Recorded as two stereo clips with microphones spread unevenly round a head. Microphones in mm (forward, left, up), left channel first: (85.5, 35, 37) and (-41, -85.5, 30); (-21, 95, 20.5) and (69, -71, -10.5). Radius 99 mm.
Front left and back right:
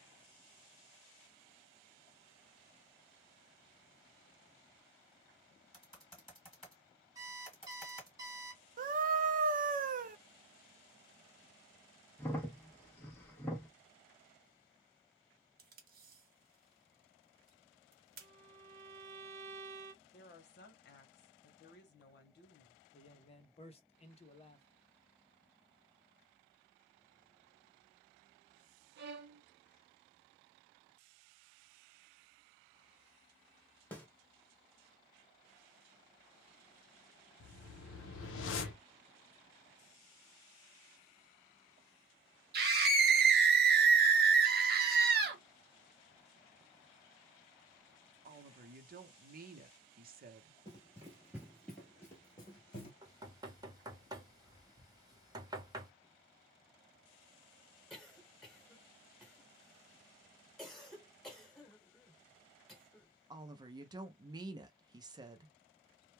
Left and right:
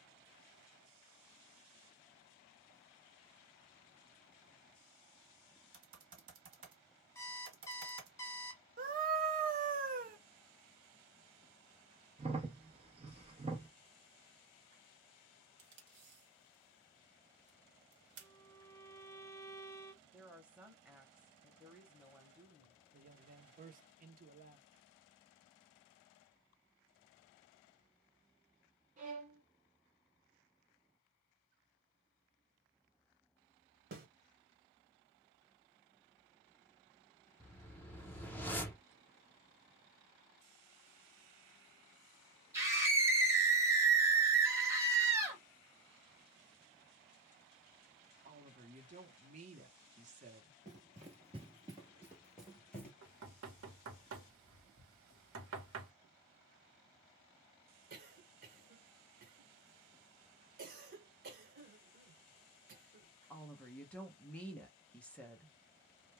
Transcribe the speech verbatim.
There are some acts that there is no undoing. The young man burst into a laugh. Oliver, you don't mean it, he said. Oliver, you don't mean it, he said.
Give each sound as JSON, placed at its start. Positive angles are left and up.
{"t": 5.7, "sound": "typing on a keyboard", "azimuth_deg": -40, "distance_m": 1.5}
{"t": 7.2, "sound": "an alarm clock", "azimuth_deg": 160, "distance_m": 0.5}
{"t": 8.8, "sound": "a scream", "azimuth_deg": -100, "distance_m": 0.6}
{"t": 12.2, "sound": "a crack", "azimuth_deg": -20, "distance_m": 0.6}
{"t": 15.6, "sound": "tape being pulled", "azimuth_deg": -100, "distance_m": 0.9}
{"t": 18.2, "sound": "a violin", "azimuth_deg": -160, "distance_m": 0.7}
{"t": 20.0, "sound": "a woman speaking", "azimuth_deg": 20, "distance_m": 0.9}
{"t": 22.9, "sound": "a man speaking", "azimuth_deg": -15, "distance_m": 0.6}
{"t": 29.0, "sound": "a violin", "azimuth_deg": -115, "distance_m": 0.6}
{"t": 33.9, "sound": "a snare drum", "azimuth_deg": -35, "distance_m": 1.2}
{"t": 37.4, "sound": "a whoosh", "azimuth_deg": 40, "distance_m": 0.7}
{"t": 42.5, "sound": "a scream", "azimuth_deg": -130, "distance_m": 1.0}
{"t": 48.2, "sound": "a woman speaking", "azimuth_deg": -105, "distance_m": 0.8}
{"t": 50.6, "sound": "running footsteps", "azimuth_deg": -85, "distance_m": 1.3}
{"t": 53.0, "sound": "knocking", "azimuth_deg": -65, "distance_m": 0.9}
{"t": 57.9, "sound": "a cough", "azimuth_deg": -45, "distance_m": 1.2}
{"t": 63.3, "sound": "a woman speaking", "azimuth_deg": -145, "distance_m": 0.5}